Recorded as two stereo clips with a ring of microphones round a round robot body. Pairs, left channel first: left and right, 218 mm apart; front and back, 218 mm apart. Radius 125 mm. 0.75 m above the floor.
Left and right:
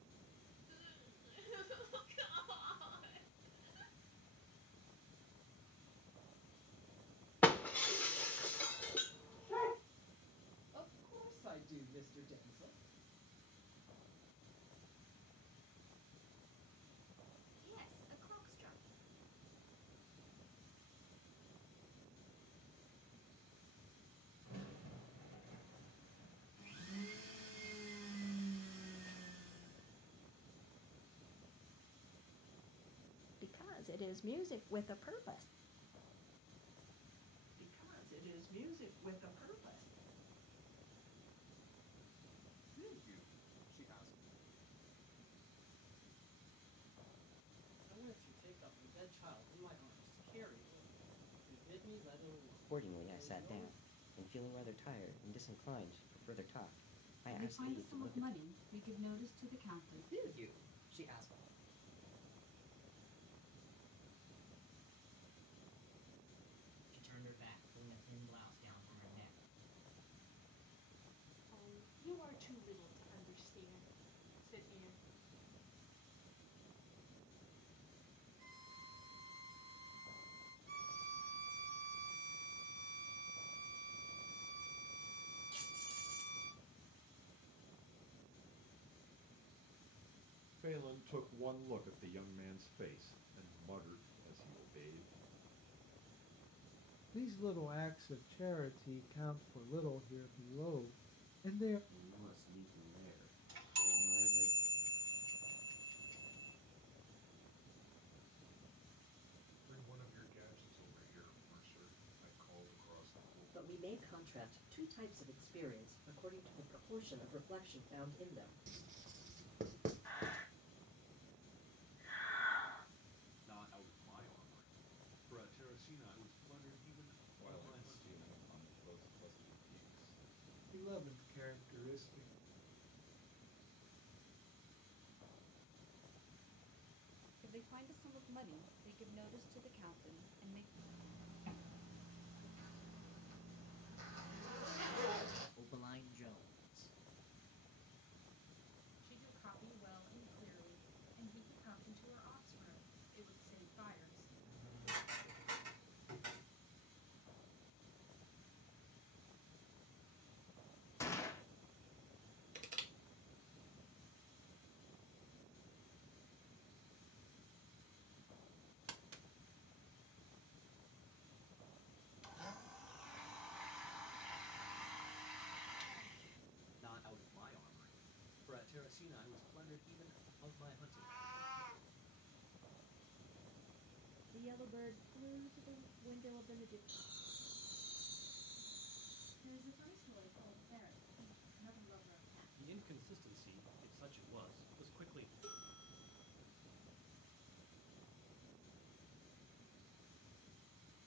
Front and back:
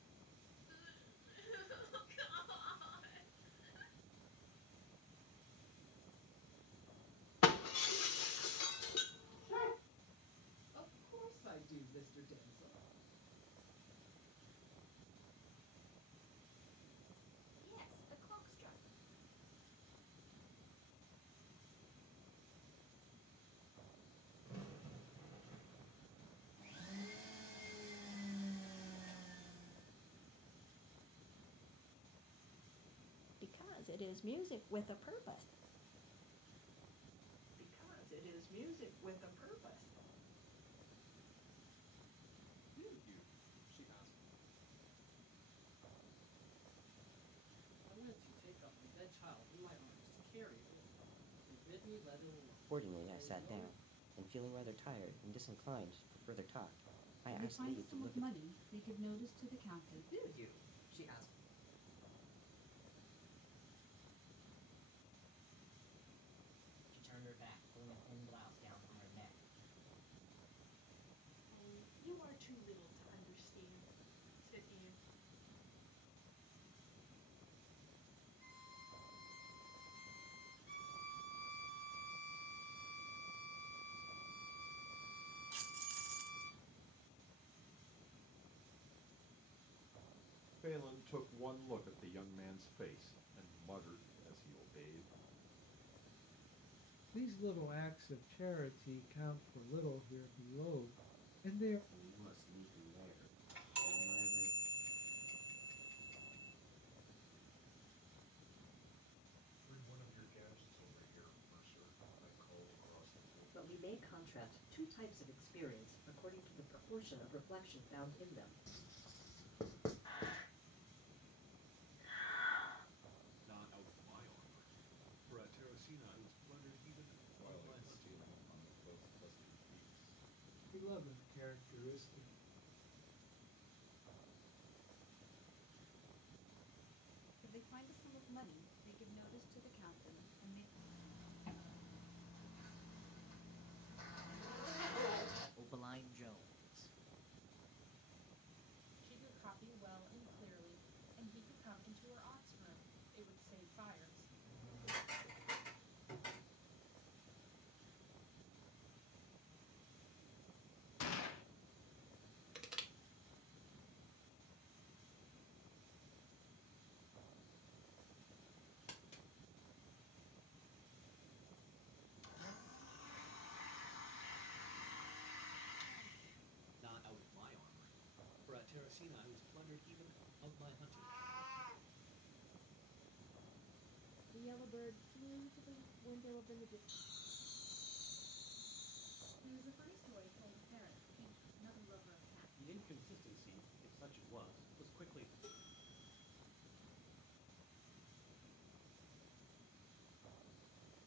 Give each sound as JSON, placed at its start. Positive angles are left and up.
{"t": 0.7, "sound": "crying", "azimuth_deg": -35, "distance_m": 2.0}
{"t": 7.4, "sound": "breaking glass", "azimuth_deg": 5, "distance_m": 0.6}
{"t": 10.7, "sound": "a woman speaking", "azimuth_deg": -20, "distance_m": 1.7}
{"t": 17.6, "sound": "a woman speaking", "azimuth_deg": -70, "distance_m": 3.0}
{"t": 24.4, "sound": "a crack", "azimuth_deg": -105, "distance_m": 3.5}
{"t": 26.6, "sound": "a blender", "azimuth_deg": -95, "distance_m": 4.5}
{"t": 33.4, "sound": "a woman speaking", "azimuth_deg": 40, "distance_m": 0.5}
{"t": 37.6, "sound": "a woman speaking", "azimuth_deg": -90, "distance_m": 2.5}
{"t": 42.8, "sound": "a man speaking", "azimuth_deg": 25, "distance_m": 1.2}
{"t": 47.9, "sound": "a man speaking", "azimuth_deg": -140, "distance_m": 1.5}
{"t": 52.7, "sound": "a man speaking", "azimuth_deg": 130, "distance_m": 0.5}
{"t": 57.3, "sound": "a woman speaking", "azimuth_deg": -110, "distance_m": 3.5}
{"t": 60.1, "sound": "a man speaking", "azimuth_deg": -30, "distance_m": 1.3}
{"t": 66.9, "sound": "a man speaking", "azimuth_deg": -100, "distance_m": 4.0}
{"t": 71.5, "sound": "a woman speaking", "azimuth_deg": 20, "distance_m": 1.8}
{"t": 78.4, "sound": "a violin", "azimuth_deg": -100, "distance_m": 4.0}
{"t": 80.7, "sound": "a violin", "azimuth_deg": -60, "distance_m": 2.5}
{"t": 85.5, "sound": "keys jangling", "azimuth_deg": -155, "distance_m": 0.6}
{"t": 90.6, "sound": "a man speaking", "azimuth_deg": -90, "distance_m": 0.8}
{"t": 97.1, "sound": "a man speaking", "azimuth_deg": 25, "distance_m": 0.6}
{"t": 101.9, "sound": "a man speaking", "azimuth_deg": -105, "distance_m": 1.3}
{"t": 103.5, "sound": "a chime", "azimuth_deg": -95, "distance_m": 4.5}
{"t": 109.7, "sound": "a man speaking", "azimuth_deg": -65, "distance_m": 2.5}
{"t": 113.5, "sound": "a man speaking", "azimuth_deg": -40, "distance_m": 1.6}
{"t": 118.7, "sound": "writing", "azimuth_deg": -70, "distance_m": 0.5}
{"t": 120.0, "sound": "breathing", "azimuth_deg": 25, "distance_m": 1.1}
{"t": 123.5, "sound": "a man speaking", "azimuth_deg": 175, "distance_m": 0.8}
{"t": 127.2, "sound": "a man speaking", "azimuth_deg": 50, "distance_m": 1.2}
{"t": 130.7, "sound": "a man speaking", "azimuth_deg": -70, "distance_m": 2.5}
{"t": 137.4, "sound": "a woman speaking", "azimuth_deg": -45, "distance_m": 0.8}
{"t": 140.8, "sound": "a zipper", "azimuth_deg": -70, "distance_m": 3.0}
{"t": 145.6, "sound": "a man speaking", "azimuth_deg": 85, "distance_m": 0.5}
{"t": 149.0, "sound": "a woman speaking", "azimuth_deg": 120, "distance_m": 1.2}
{"t": 154.4, "sound": "dishes clattering", "azimuth_deg": -75, "distance_m": 2.5}
{"t": 161.0, "sound": "a gunshot", "azimuth_deg": 10, "distance_m": 0.7}
{"t": 162.6, "sound": "crushing", "azimuth_deg": -95, "distance_m": 0.9}
{"t": 168.9, "sound": "crumpling", "azimuth_deg": -65, "distance_m": 0.7}
{"t": 172.2, "sound": "a blender", "azimuth_deg": -5, "distance_m": 0.7}
{"t": 176.8, "sound": "a man speaking", "azimuth_deg": 155, "distance_m": 0.9}
{"t": 180.9, "sound": "a cat meowing", "azimuth_deg": -115, "distance_m": 3.0}
{"t": 184.3, "sound": "a woman speaking", "azimuth_deg": -65, "distance_m": 0.5}
{"t": 186.9, "sound": "laughter", "azimuth_deg": -10, "distance_m": 1.4}
{"t": 189.4, "sound": "a woman speaking", "azimuth_deg": -135, "distance_m": 1.8}
{"t": 192.6, "sound": "a man speaking", "azimuth_deg": -80, "distance_m": 0.9}
{"t": 195.4, "sound": "a bell", "azimuth_deg": -75, "distance_m": 2.5}